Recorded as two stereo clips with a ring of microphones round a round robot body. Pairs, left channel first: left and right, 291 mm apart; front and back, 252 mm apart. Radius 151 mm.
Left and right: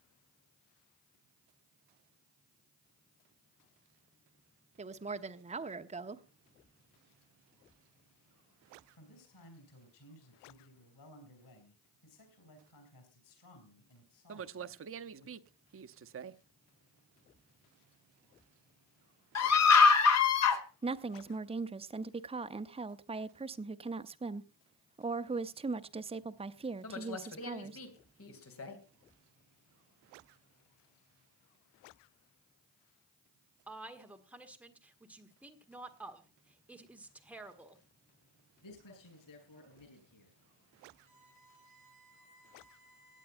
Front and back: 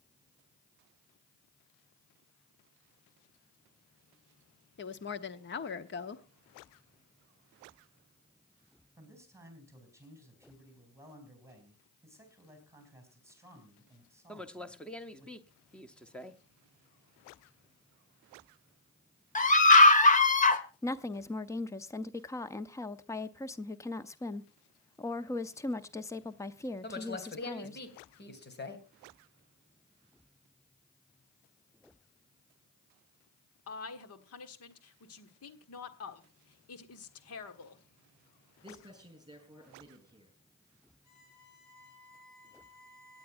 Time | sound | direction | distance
4.8 | a woman speaking | 30° right | 0.9 m
9.0 | a man speaking | 100° left | 4.5 m
14.3 | a woman speaking | 85° right | 0.8 m
19.4 | a scream | 60° left | 2 m
20.8 | a woman speaking | 60° right | 0.7 m
26.8 | a woman speaking | 45° left | 3.5 m
33.7 | a woman speaking | 5° right | 1.6 m
38.6 | a man speaking | 105° left | 8 m
41.0 | a violin | 20° right | 7 m